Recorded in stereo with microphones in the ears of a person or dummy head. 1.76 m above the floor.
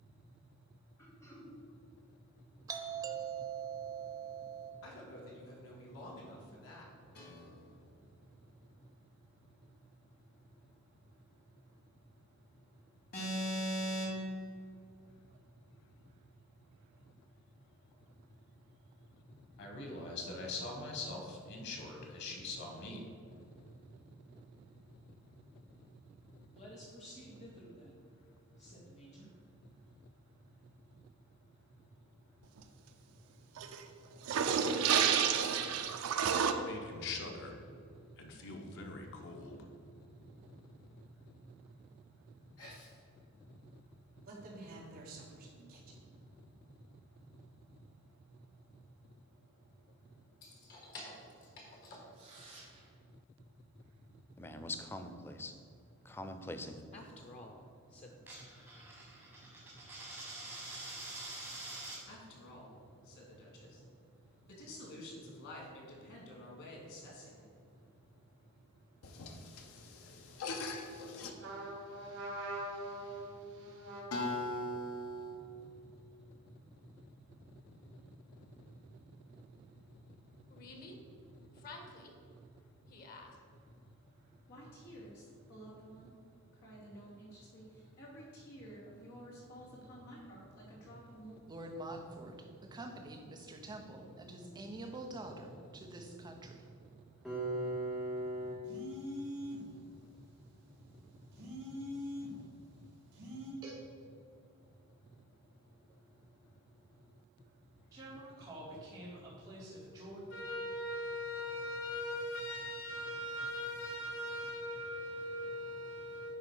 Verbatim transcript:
don't know that you have known me long enough for that. I realized that I saw myself, in short, as she saw me. Let us proceed thither, then, said the Major. I can shudder and feel very cold. Let them have their suppers in the kitchen. The man was commonplace. Commonplace. In After all, said After all, said the Duchess, the dissolutions of life may depend on our way of assessing. Really? Frankly? He asked. Why tears, beloved one? Cried the gnome anxiously. Every tear of yours falls upon my heart like a drop of blood. Lord Montfort accompanied Mister Temple and his amiable daughter to this country. Jamrock Hall became a place of joy.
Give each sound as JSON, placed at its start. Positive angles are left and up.
{"t": 1.0, "sound": "throat clearing", "side_deg": 15, "distance_m": 1.2}
{"t": 2.7, "sound": "a doorbell", "side_deg": -15, "distance_m": 0.7}
{"t": 4.8, "sound": "a man speaking", "side_deg": 70, "distance_m": 1.8}
{"t": 7.2, "sound": "a piano", "side_deg": 50, "distance_m": 1.7}
{"t": 13.1, "sound": "an alarm", "side_deg": 55, "distance_m": 3.0}
{"t": 19.6, "sound": "a man speaking", "side_deg": 60, "distance_m": 1.7}
{"t": 26.6, "sound": "a woman speaking", "side_deg": 35, "distance_m": 1.7}
{"t": 32.4, "sound": "a toilet flushing", "side_deg": -75, "distance_m": 0.6}
{"t": 36.6, "sound": "a man speaking", "side_deg": 65, "distance_m": 1.0}
{"t": 42.6, "sound": "whispering", "side_deg": 65, "distance_m": 2.5}
{"t": 44.2, "sound": "a man speaking", "side_deg": -50, "distance_m": 1.9}
{"t": 50.4, "sound": "keys jangling", "side_deg": 50, "distance_m": 1.5}
{"t": 52.1, "sound": "tearing paper", "side_deg": -30, "distance_m": 1.5}
{"t": 54.4, "sound": "a man speaking", "side_deg": 15, "distance_m": 0.5}
{"t": 56.9, "sound": "a man speaking", "side_deg": 40, "distance_m": 0.6}
{"t": 58.3, "sound": "a dropped coin", "side_deg": -10, "distance_m": 1.3}
{"t": 62.1, "sound": "a man speaking", "side_deg": 65, "distance_m": 2.5}
{"t": 69.0, "sound": "a toilet flushing", "side_deg": 70, "distance_m": 0.8}
{"t": 71.4, "sound": "a trumpet", "side_deg": -75, "distance_m": 3.0}
{"t": 74.1, "sound": "a guitar", "side_deg": 80, "distance_m": 1.3}
{"t": 80.5, "sound": "a woman speaking", "side_deg": 50, "distance_m": 1.2}
{"t": 84.5, "sound": "a woman speaking", "side_deg": 55, "distance_m": 2.5}
{"t": 91.5, "sound": "a woman speaking", "side_deg": -20, "distance_m": 0.8}
{"t": 97.2, "sound": "a piano", "side_deg": 0, "distance_m": 1.3}
{"t": 98.6, "sound": "a phone buzzing", "side_deg": -65, "distance_m": 2.5}
{"t": 103.6, "sound": "a cowbell", "side_deg": -20, "distance_m": 1.5}
{"t": 107.9, "sound": "a woman speaking", "side_deg": -15, "distance_m": 2.0}
{"t": 110.3, "sound": "a flute", "side_deg": 55, "distance_m": 1.3}